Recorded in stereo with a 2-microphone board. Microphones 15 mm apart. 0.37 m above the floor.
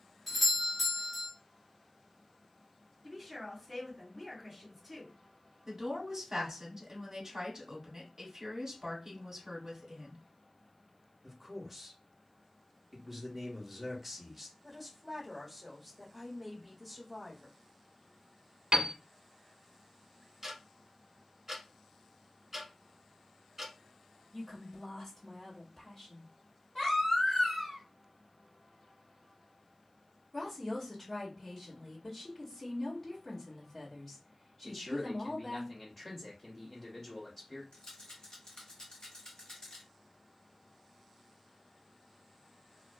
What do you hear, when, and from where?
0.3 s a doorbell: 5° right (ahead or behind), 1.2 m
3.0 s a woman speaking: 5° right (ahead or behind), 1.8 m
5.7 s a woman speaking: 30° right (ahead or behind), 1.1 m
11.2 s a man speaking: centre (ahead or behind), 0.8 m
14.6 s a woman speaking: 15° left (ahead or behind), 1.3 m
18.7 s a piano: 75° right (ahead or behind), 0.5 m
20.4 s ticking: 20° right (ahead or behind), 1.3 m
24.3 s a woman speaking: 25° left (ahead or behind), 1.6 m
26.8 s a baby crying: 45° left (ahead or behind), 1.5 m
30.3 s a woman speaking: 20° left (ahead or behind), 1.4 m
34.6 s a man speaking: 20° left (ahead or behind), 1.1 m
37.7 s a rattle: 65° left (ahead or behind), 1.1 m